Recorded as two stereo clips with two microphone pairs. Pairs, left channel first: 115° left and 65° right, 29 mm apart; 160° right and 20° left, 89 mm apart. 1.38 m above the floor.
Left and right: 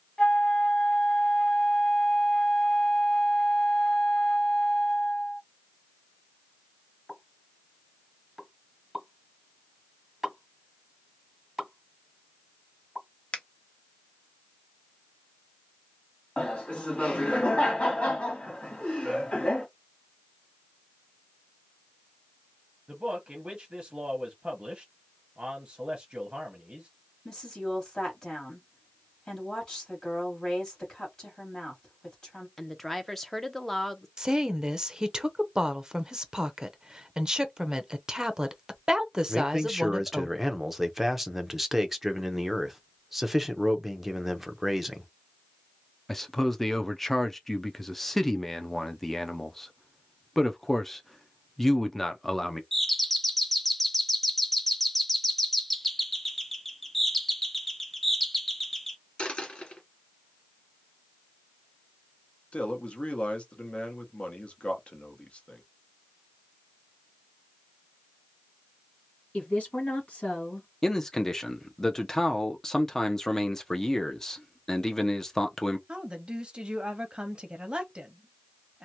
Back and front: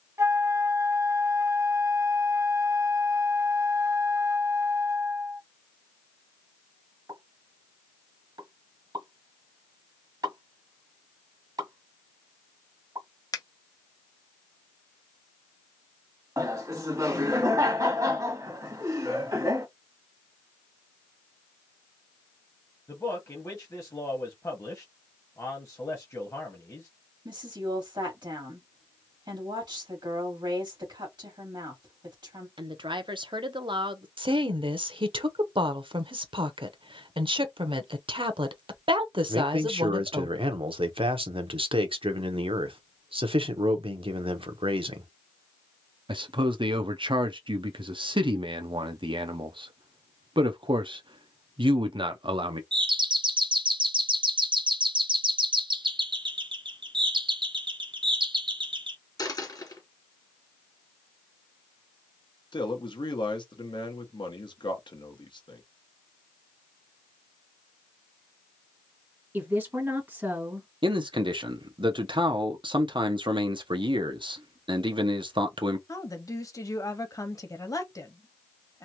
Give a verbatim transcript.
The book in which this law was published, On Celestial Harmonies. Missus Yule sat down and watched the girl raise the cup to her mouth with trembling. And the drivers herded the logs. Saying this, he took a bottle from his pocket and shook from it a tablet about the size of one of to their animals, they fastened them to stakes driven in the earth, sufficient rope being given them for grazing. I suppose they overcharged you because a city man wanted the animals. But of course, you would not allow me. Still, it was realized that a man with money has got to know these things. If this were not so... In this condition, the tutao sometimes remains for years, and even is thought to... How the deuce did you ever come to get elected?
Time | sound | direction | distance
0.2 | a flute | 70° left | 0.5 m
7.1 | a pop | 20° left | 1.7 m
13.3 | a finger snap | 170° left | 0.6 m
16.4 | laughter | 70° left | 1.9 m
22.9 | a man speaking | 110° right | 0.8 m
27.2 | a woman speaking | 60° left | 1.6 m
32.6 | a woman speaking | 40° left | 0.7 m
34.2 | a woman speaking | 10° left | 0.7 m
39.3 | a man speaking | 25° left | 0.7 m
46.1 | a man speaking | 40° left | 0.5 m
52.7 | a doorbell | 40° left | 0.5 m
59.2 | a dropped coin | 170° left | 2 m
62.5 | a man speaking | 170° left | 1.0 m
69.3 | a woman speaking | 90° left | 1.5 m
70.8 | a man speaking | 45° left | 0.6 m
75.9 | a woman speaking | 110° right | 0.9 m